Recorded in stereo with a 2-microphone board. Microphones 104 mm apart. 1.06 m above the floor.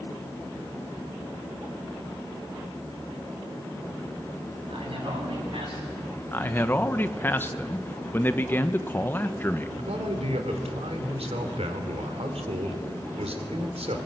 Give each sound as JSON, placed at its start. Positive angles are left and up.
{"t": 4.7, "sound": "a man speaking", "side_deg": -65, "distance_m": 9.5}
{"t": 6.3, "sound": "a man speaking", "side_deg": 20, "distance_m": 1.1}
{"t": 9.8, "sound": "a man speaking", "side_deg": -80, "distance_m": 3.5}